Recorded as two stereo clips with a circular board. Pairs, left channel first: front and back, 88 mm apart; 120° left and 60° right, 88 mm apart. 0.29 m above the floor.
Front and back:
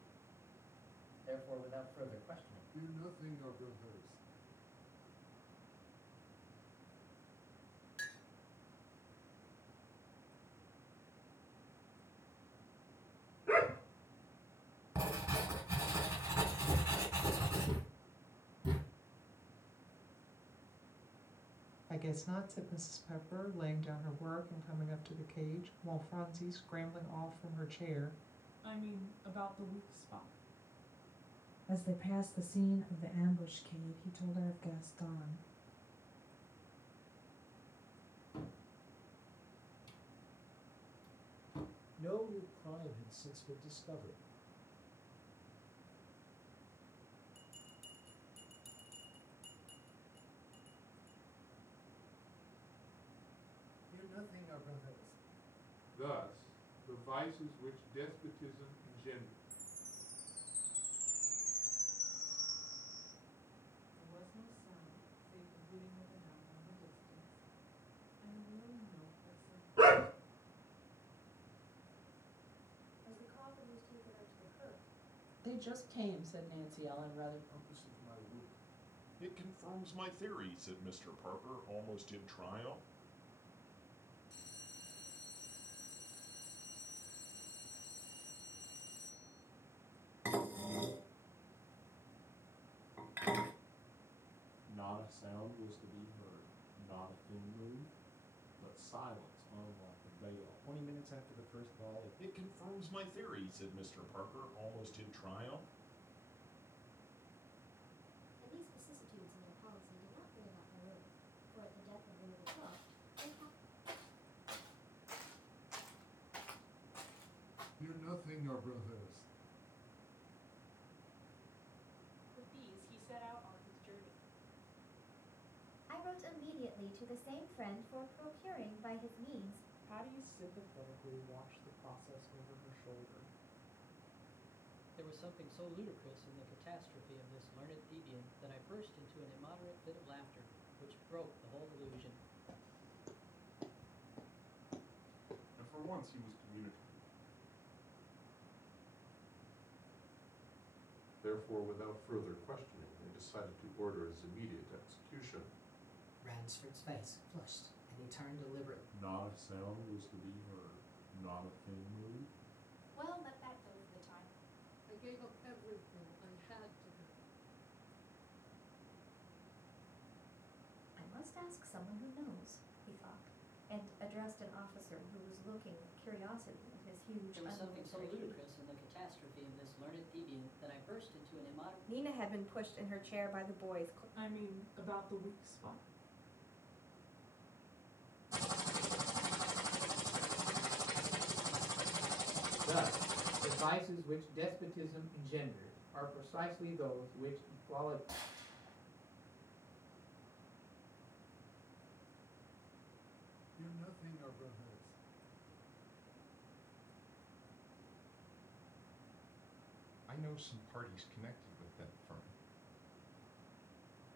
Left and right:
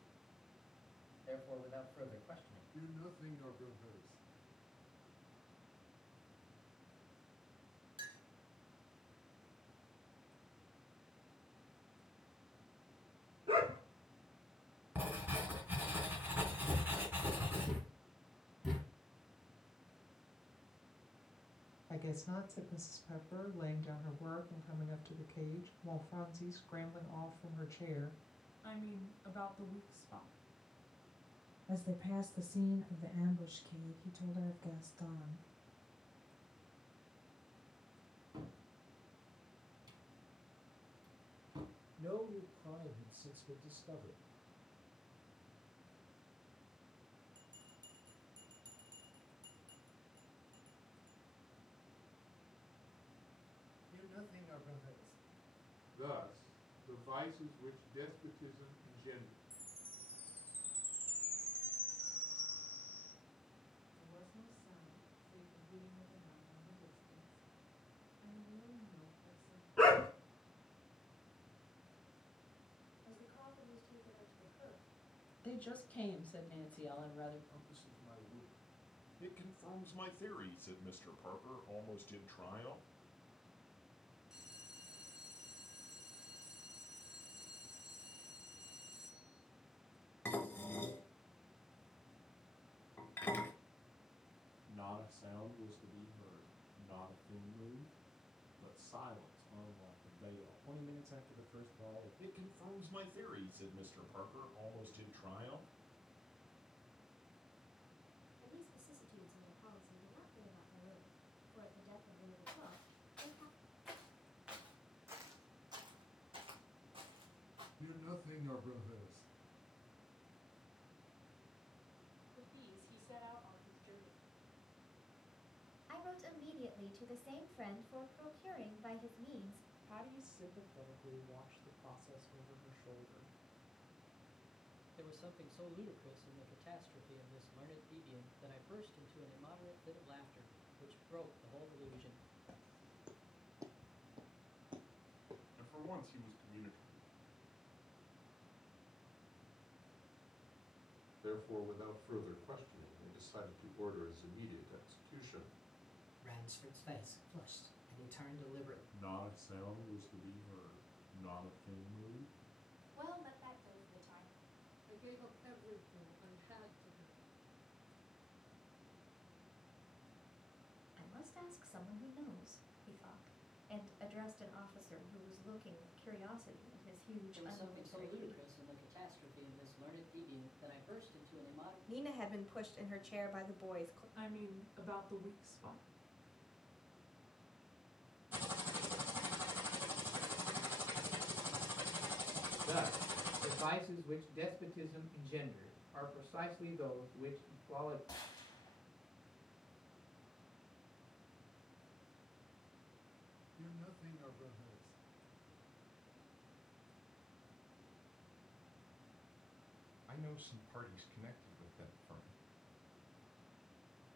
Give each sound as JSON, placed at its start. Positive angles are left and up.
{"t": 1.3, "sound": "a man speaking", "azimuth_deg": 180, "distance_m": 1.7}
{"t": 2.7, "sound": "a man speaking", "azimuth_deg": -160, "distance_m": 3.0}
{"t": 8.0, "sound": "a clink", "azimuth_deg": -80, "distance_m": 2.0}
{"t": 13.5, "sound": "a dog barking", "azimuth_deg": -70, "distance_m": 0.9}
{"t": 14.9, "sound": "writing", "azimuth_deg": -125, "distance_m": 3.5}
{"t": 16.7, "sound": "a thud", "azimuth_deg": -150, "distance_m": 2.5}
{"t": 21.9, "sound": "a woman speaking", "azimuth_deg": 85, "distance_m": 1.2}
{"t": 28.6, "sound": "a woman speaking", "azimuth_deg": -175, "distance_m": 3.0}
{"t": 31.7, "sound": "a woman speaking", "azimuth_deg": -50, "distance_m": 1.3}
{"t": 38.3, "sound": "a cupboard door", "azimuth_deg": -30, "distance_m": 1.1}
{"t": 42.0, "sound": "a man speaking", "azimuth_deg": -75, "distance_m": 0.9}
{"t": 47.4, "sound": "a bell", "azimuth_deg": -90, "distance_m": 1.0}
{"t": 53.9, "sound": "a man speaking", "azimuth_deg": -140, "distance_m": 1.7}
{"t": 56.0, "sound": "a man speaking", "azimuth_deg": -55, "distance_m": 2.0}
{"t": 59.5, "sound": "a chime", "azimuth_deg": -130, "distance_m": 3.0}
{"t": 64.0, "sound": "a woman speaking", "azimuth_deg": 140, "distance_m": 1.6}
{"t": 69.8, "sound": "a dog barking", "azimuth_deg": -160, "distance_m": 1.6}
{"t": 73.0, "sound": "a woman speaking", "azimuth_deg": 125, "distance_m": 1.3}
{"t": 75.4, "sound": "a woman speaking", "azimuth_deg": -175, "distance_m": 1.1}
{"t": 77.5, "sound": "a man speaking", "azimuth_deg": -155, "distance_m": 1.6}
{"t": 79.2, "sound": "a man speaking", "azimuth_deg": 115, "distance_m": 0.9}
{"t": 84.3, "sound": "a bell", "azimuth_deg": 20, "distance_m": 1.4}
{"t": 90.2, "sound": "dishes clattering", "azimuth_deg": 150, "distance_m": 0.8}
{"t": 94.7, "sound": "a man speaking", "azimuth_deg": -130, "distance_m": 2.0}
{"t": 100.7, "sound": "a man speaking", "azimuth_deg": -70, "distance_m": 1.1}
{"t": 102.2, "sound": "a man speaking", "azimuth_deg": -75, "distance_m": 1.4}
{"t": 108.4, "sound": "a woman speaking", "azimuth_deg": 180, "distance_m": 2.5}
{"t": 112.5, "sound": "footsteps", "azimuth_deg": -165, "distance_m": 2.5}
{"t": 117.8, "sound": "a man speaking", "azimuth_deg": -105, "distance_m": 2.5}
{"t": 122.3, "sound": "a woman speaking", "azimuth_deg": -110, "distance_m": 2.5}
{"t": 125.9, "sound": "a woman speaking", "azimuth_deg": 30, "distance_m": 1.3}
{"t": 129.9, "sound": "a woman speaking", "azimuth_deg": -135, "distance_m": 1.0}
{"t": 135.0, "sound": "a man speaking", "azimuth_deg": -130, "distance_m": 0.9}
{"t": 141.8, "sound": "footsteps", "azimuth_deg": -165, "distance_m": 1.6}
{"t": 145.6, "sound": "a man speaking", "azimuth_deg": -165, "distance_m": 2.5}
{"t": 151.2, "sound": "a man speaking", "azimuth_deg": -50, "distance_m": 2.0}
{"t": 156.2, "sound": "a man speaking", "azimuth_deg": 50, "distance_m": 1.9}
{"t": 158.9, "sound": "a man speaking", "azimuth_deg": 175, "distance_m": 3.0}
{"t": 162.9, "sound": "a woman speaking", "azimuth_deg": -25, "distance_m": 2.0}
{"t": 164.9, "sound": "a woman speaking", "azimuth_deg": -55, "distance_m": 1.0}
{"t": 171.0, "sound": "a woman speaking", "azimuth_deg": -140, "distance_m": 1.3}
{"t": 177.3, "sound": "a man speaking", "azimuth_deg": -95, "distance_m": 2.0}
{"t": 181.9, "sound": "a woman speaking", "azimuth_deg": -145, "distance_m": 0.9}
{"t": 184.2, "sound": "a woman speaking", "azimuth_deg": -150, "distance_m": 3.0}
{"t": 188.3, "sound": "typing on a keyboard", "azimuth_deg": -130, "distance_m": 3.5}
{"t": 192.6, "sound": "a man speaking", "azimuth_deg": -125, "distance_m": 3.0}
{"t": 198.1, "sound": "a gunshot", "azimuth_deg": 155, "distance_m": 1.0}
{"t": 203.6, "sound": "a man speaking", "azimuth_deg": 10, "distance_m": 1.2}
{"t": 210.1, "sound": "a man speaking", "azimuth_deg": -110, "distance_m": 1.2}